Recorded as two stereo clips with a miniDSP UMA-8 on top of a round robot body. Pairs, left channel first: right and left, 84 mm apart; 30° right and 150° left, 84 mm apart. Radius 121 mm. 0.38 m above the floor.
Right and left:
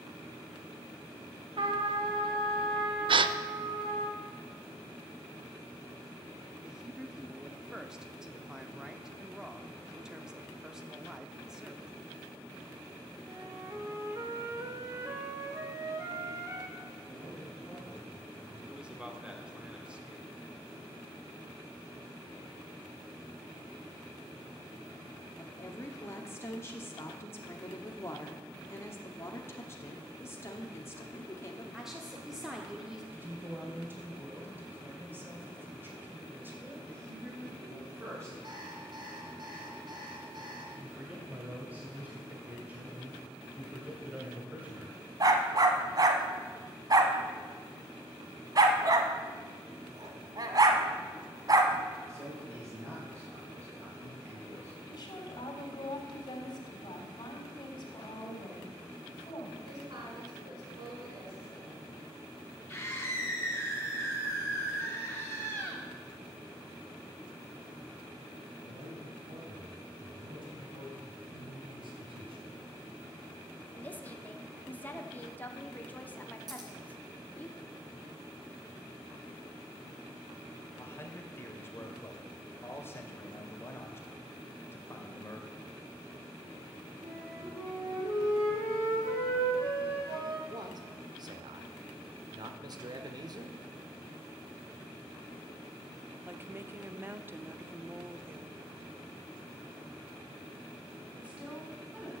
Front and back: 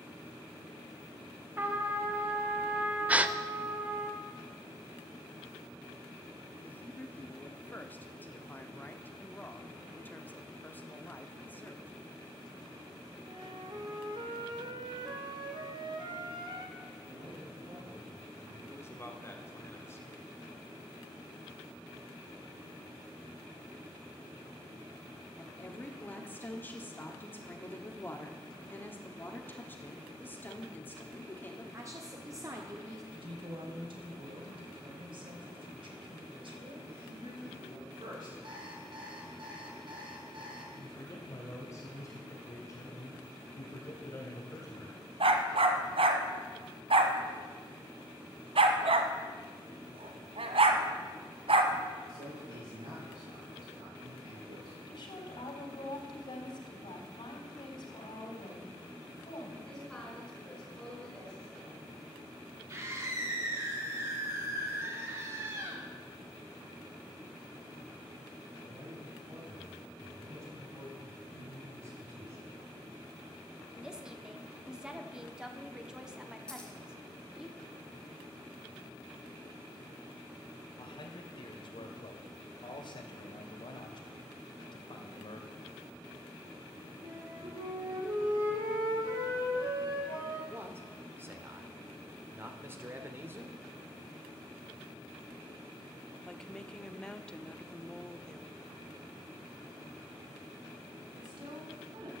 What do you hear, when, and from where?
1.6 s a trumpet: 80° left, 1.6 m
3.1 s a gasp: 75° left, 0.6 m
6.6 s a man speaking: 15° left, 0.9 m
13.3 s a flute: 135° left, 1.6 m
17.0 s a man speaking: 155° left, 5.5 m
18.7 s a man speaking: 15° left, 2.0 m
25.4 s a woman speaking: 70° right, 1.5 m
31.7 s a woman speaking: 175° left, 1.5 m
33.1 s a woman speaking: 155° left, 3 m
36.9 s a man speaking: 145° left, 7.5 m
38.4 s an alarm clock: 125° left, 2.5 m
40.8 s a man speaking: 20° left, 2.5 m
45.2 s a dog barking: 140° left, 1.2 m
52.1 s a man speaking: 145° left, 7 m
54.9 s a woman speaking: 50° right, 3.5 m
59.6 s a woman speaking: 50° left, 5.5 m
62.7 s a scream: 170° right, 2.5 m
68.6 s a man speaking: 95° left, 4.5 m
73.7 s a woman speaking: 140° right, 1.5 m
76.5 s scissors: 50° left, 3 m
80.8 s a man speaking: 30° right, 2 m
87.0 s a flute: 120° left, 6.5 m
90.5 s a man speaking: 95° left, 1.7 m
96.2 s a woman speaking: 45° left, 0.9 m
101.1 s a woman speaking: 165° left, 4.5 m